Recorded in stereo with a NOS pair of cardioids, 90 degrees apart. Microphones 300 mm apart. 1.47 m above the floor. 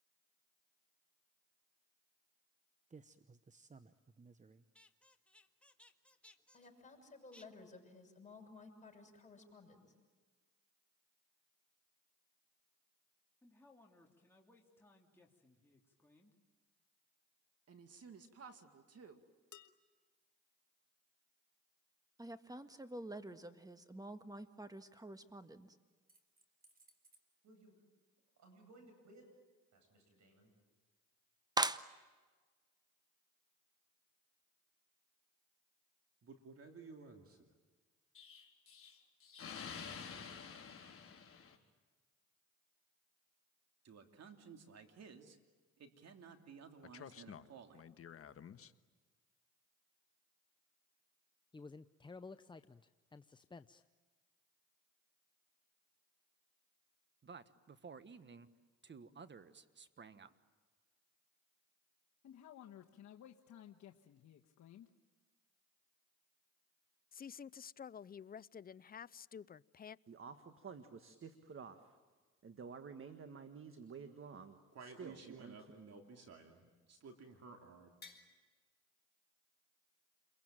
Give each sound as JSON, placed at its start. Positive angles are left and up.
{"t": 2.9, "sound": "a man speaking", "azimuth_deg": -25, "distance_m": 0.9}
{"t": 4.8, "sound": "a squeak", "azimuth_deg": 5, "distance_m": 1.6}
{"t": 6.5, "sound": "a woman speaking", "azimuth_deg": 25, "distance_m": 7.0}
{"t": 13.4, "sound": "a man speaking", "azimuth_deg": 5, "distance_m": 3.0}
{"t": 17.7, "sound": "a woman speaking", "azimuth_deg": -50, "distance_m": 2.5}
{"t": 19.5, "sound": "dishes clattering", "azimuth_deg": 70, "distance_m": 1.6}
{"t": 22.2, "sound": "a woman speaking", "azimuth_deg": -10, "distance_m": 1.6}
{"t": 26.1, "sound": "keys jangling", "azimuth_deg": -30, "distance_m": 4.0}
{"t": 27.4, "sound": "a man speaking", "azimuth_deg": -65, "distance_m": 9.5}
{"t": 31.6, "sound": "a clap", "azimuth_deg": -15, "distance_m": 0.8}
{"t": 36.2, "sound": "a man speaking", "azimuth_deg": -45, "distance_m": 2.5}
{"t": 38.1, "sound": "an explosion", "azimuth_deg": 45, "distance_m": 3.5}
{"t": 43.9, "sound": "a man speaking", "azimuth_deg": -55, "distance_m": 3.0}
{"t": 46.8, "sound": "a man speaking", "azimuth_deg": 50, "distance_m": 1.4}
{"t": 51.5, "sound": "a man speaking", "azimuth_deg": 15, "distance_m": 0.6}
{"t": 57.2, "sound": "a man speaking", "azimuth_deg": -35, "distance_m": 1.4}
{"t": 62.2, "sound": "a man speaking", "azimuth_deg": 65, "distance_m": 1.3}
{"t": 67.1, "sound": "a woman speaking", "azimuth_deg": 30, "distance_m": 0.5}
{"t": 70.1, "sound": "a man speaking", "azimuth_deg": -40, "distance_m": 1.6}
{"t": 74.7, "sound": "a man speaking", "azimuth_deg": -55, "distance_m": 3.0}
{"t": 78.0, "sound": "tapping", "azimuth_deg": 30, "distance_m": 4.5}